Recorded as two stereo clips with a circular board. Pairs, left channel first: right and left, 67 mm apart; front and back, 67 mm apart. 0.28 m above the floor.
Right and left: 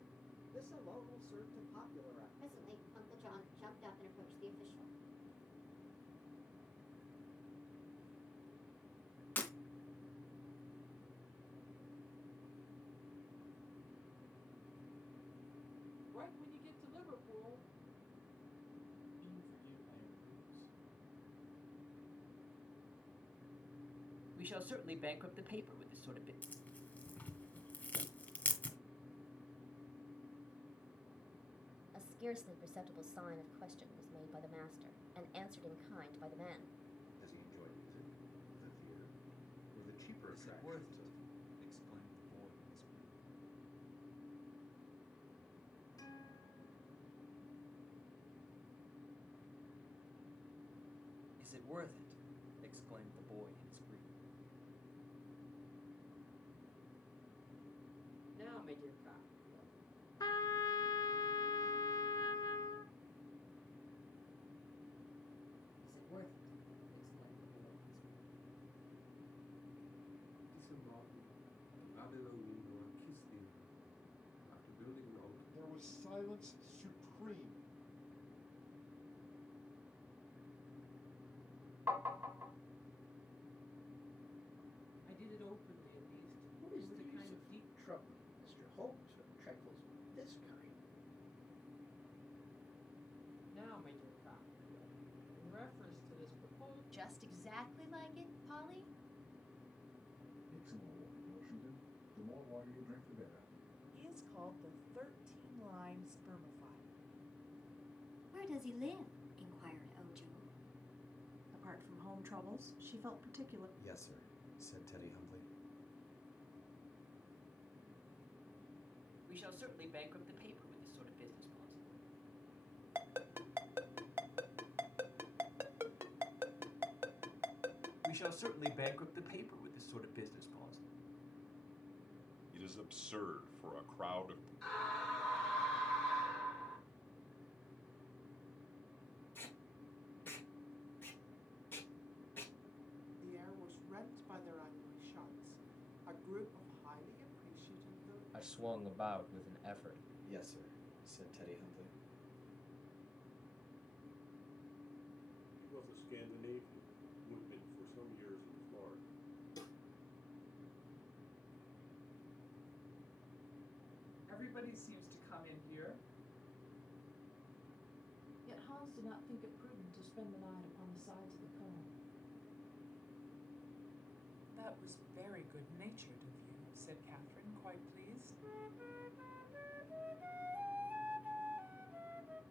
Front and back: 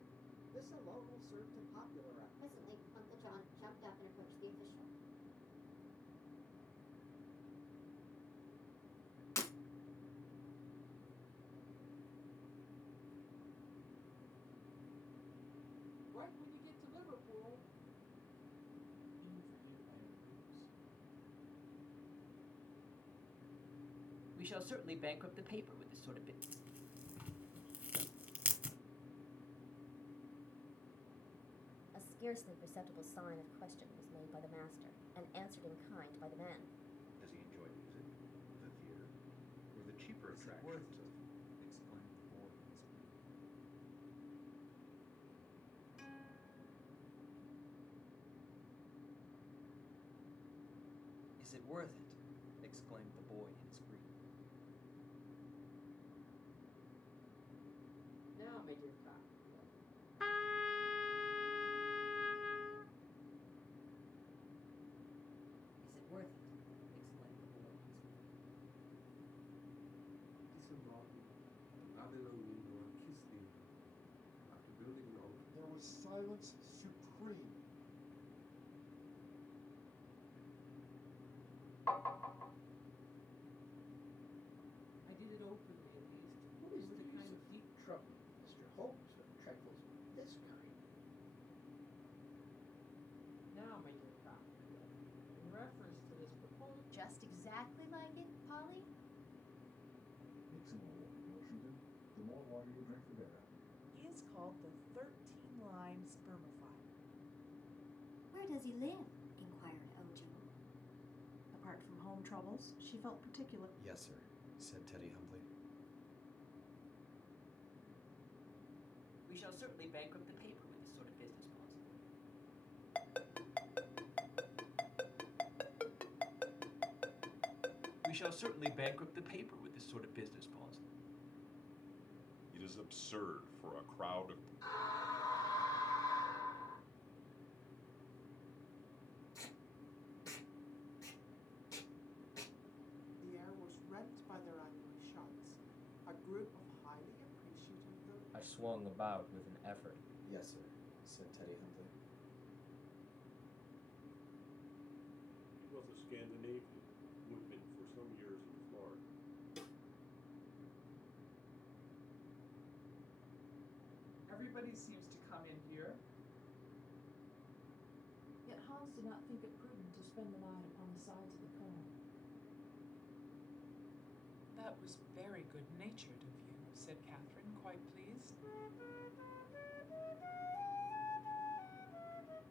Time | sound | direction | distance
0.5 | a man speaking | 15° right | 7 m
2.4 | a woman speaking | 5° left | 6 m
9.4 | breaking glass | 35° right | 1.6 m
16.1 | a woman speaking | 15° right | 6.5 m
19.2 | a man speaking | 35° right | 6.5 m
24.4 | a man speaking | 130° left | 1.4 m
26.4 | tearing paper | 130° right | 1.4 m
31.9 | a woman speaking | 25° left | 1.2 m
37.2 | a man speaking | 75° right | 3.5 m
40.3 | a man speaking | 5° right | 2 m
46.0 | a guitar | 90° right | 4 m
51.4 | a man speaking | 60° left | 1.3 m
58.4 | a woman speaking | 5° left | 5 m
60.2 | a trumpet | 95° right | 0.8 m
65.8 | a man speaking | 80° right | 3.5 m
70.5 | a man speaking | 35° right | 4 m
75.5 | a man speaking | 10° right | 5.5 m
81.9 | tapping | 45° left | 1.6 m
85.0 | a woman speaking | 20° right | 4 m
86.6 | a man speaking | straight ahead | 4.5 m
93.5 | a woman speaking | 10° right | 1.6 m
96.9 | a woman speaking | 5° left | 1.7 m
100.5 | a man speaking | 15° left | 4 m
103.9 | a woman speaking | 120° left | 1.3 m
108.3 | a woman speaking | 10° left | 2.5 m
111.5 | a woman speaking | 55° left | 2 m
113.8 | a man speaking | 90° right | 1.5 m
119.3 | a man speaking | 40° left | 2 m
123.0 | a ringtone | 60° left | 0.7 m
128.0 | a man speaking | 80° right | 1.6 m
132.5 | a man speaking | 50° left | 1.1 m
134.6 | a scream | 10° right | 5.5 m
139.3 | tape being pulled | 30° right | 5.5 m
143.2 | a woman speaking | 40° left | 1.9 m
148.3 | a man speaking | 150° left | 1.2 m
150.2 | a man speaking | 10° left | 4.5 m
155.6 | a man speaking | 50° right | 4 m
159.6 | a snare drum | 90° right | 4 m
164.3 | a woman speaking | 40° right | 4 m
168.5 | a woman speaking | 20° right | 2 m
174.5 | a woman speaking | 110° left | 1.4 m
178.4 | a flute | 30° left | 0.7 m